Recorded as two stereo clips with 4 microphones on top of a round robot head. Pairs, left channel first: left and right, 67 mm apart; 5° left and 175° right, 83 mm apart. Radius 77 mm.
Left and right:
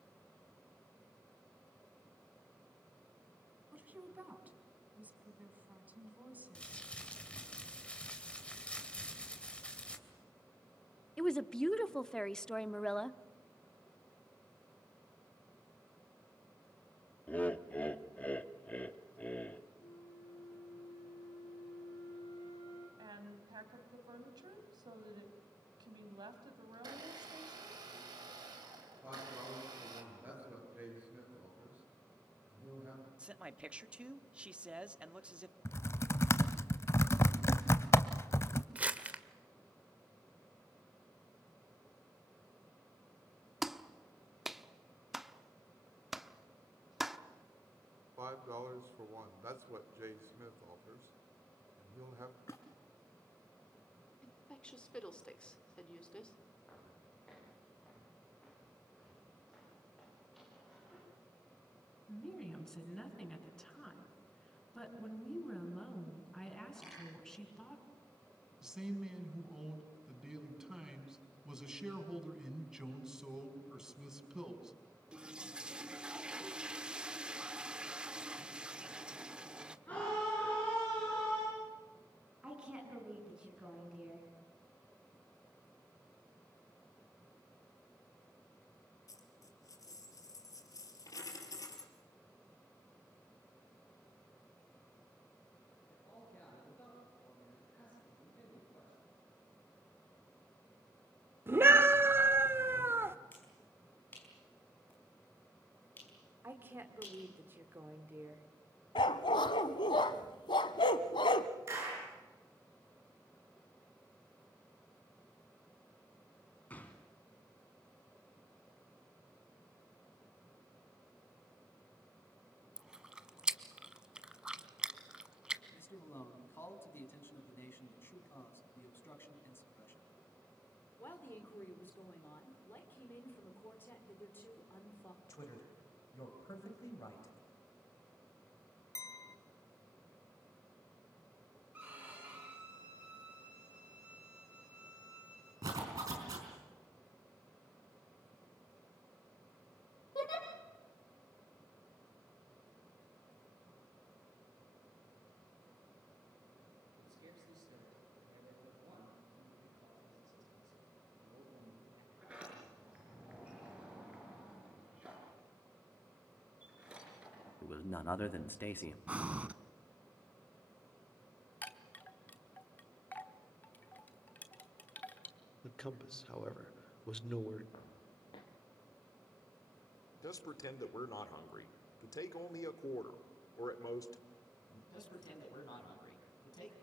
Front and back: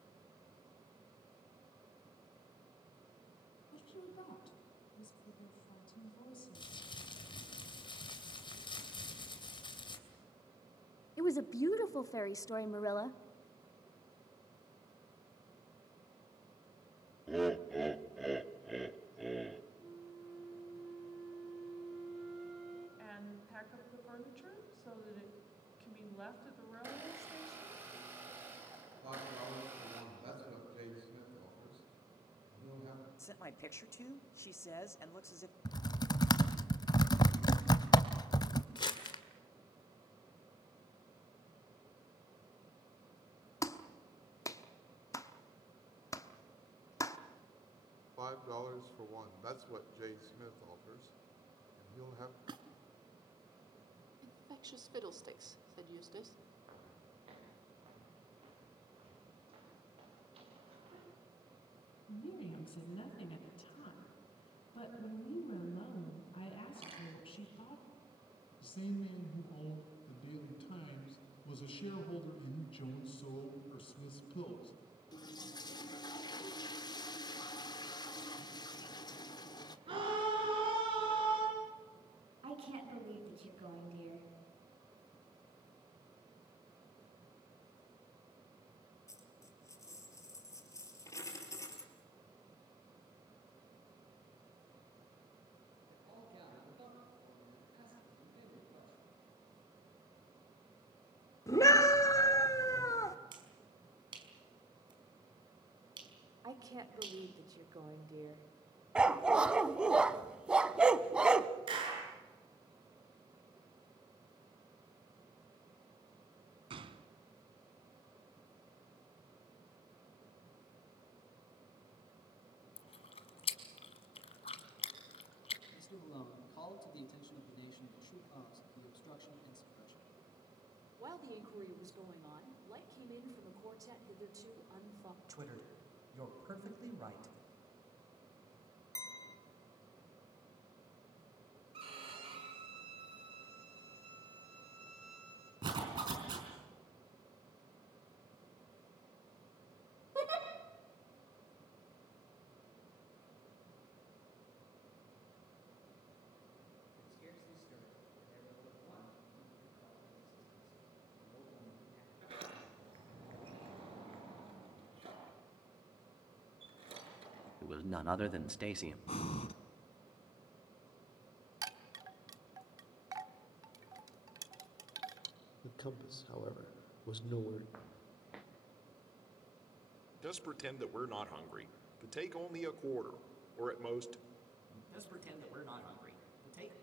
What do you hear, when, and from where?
3.7 s a woman speaking: 25° right, 4.5 m
6.5 s crumpling: 20° left, 3 m
11.2 s a woman speaking: 15° left, 0.8 m
17.3 s laughter: 95° left, 1.1 m
19.8 s a flute: 95° left, 3.5 m
23.0 s a woman speaking: 85° right, 3 m
26.7 s a blender: 110° right, 3.5 m
29.0 s a man speaking: 160° right, 9.5 m
33.2 s a man speaking: 25° right, 1.1 m
35.6 s typing on a keyboard: 40° left, 0.7 m
38.8 s crumpling: 25° right, 1.8 m
43.6 s a clap: 5° right, 1.2 m
48.2 s a man speaking: 135° right, 1.7 m
52.5 s a splash: 150° left, 1.5 m
54.2 s a woman speaking: 165° left, 1.5 m
56.7 s footsteps: 175° left, 9.5 m; by 61.0 s straight behind, 11.5 m
62.1 s a woman speaking: 10° left, 5.5 m
66.8 s cutlery clinking: straight behind, 9.5 m
68.6 s a man speaking: 10° right, 5 m
75.1 s a toilet flushing: 15° right, 1.4 m
79.9 s a scream: 165° left, 8.5 m
82.4 s a woman speaking: 170° right, 7.5 m
89.1 s a dropped coin: 55° left, 4 m
95.9 s a man speaking: 160° left, 9.5 m
101.5 s a scream: 40° right, 1.6 m
103.3 s a finger snap: 160° left, 5 m
106.4 s a woman speaking: 145° right, 1.7 m
109.0 s a dog barking: 105° left, 0.9 m
111.7 s a clap: 145° right, 7.5 m
116.7 s a gunshot: 165° left, 1.3 m
122.8 s chewing: 10° right, 1.3 m
125.7 s a man speaking: 35° left, 4 m
131.0 s a woman speaking: 145° left, 2 m
135.2 s a man speaking: 140° left, 3.5 m
138.9 s a clink: 50° left, 2 m
141.7 s a violin: 160° right, 6.5 m
145.6 s a zipper: 135° right, 4.5 m
150.2 s a giggle: 120° left, 4.5 m
156.9 s a man speaking: 80° right, 9.5 m
162.2 s a sliding door: 165° right, 6.5 m
167.6 s a man speaking: 110° left, 1.2 m
169.1 s breathing: 20° right, 0.7 m
171.6 s a chime: 150° left, 1.1 m
175.6 s a man speaking: 10° left, 1.8 m
177.7 s footsteps: 100° left, 3 m
180.2 s a man speaking: 100° left, 1.8 m
184.9 s a man speaking: 120° left, 6.5 m